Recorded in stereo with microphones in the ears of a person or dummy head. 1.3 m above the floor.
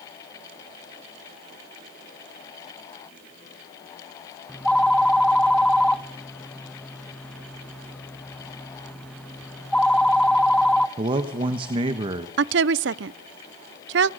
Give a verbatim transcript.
Love one's neighbor. October second. Charles?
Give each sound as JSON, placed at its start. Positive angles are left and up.
{"t": 4.5, "sound": "a phone ringing", "side_deg": 0, "distance_m": 0.8}
{"t": 11.0, "sound": "a man speaking", "side_deg": -30, "distance_m": 1.3}
{"t": 12.4, "sound": "a woman speaking", "side_deg": -55, "distance_m": 0.7}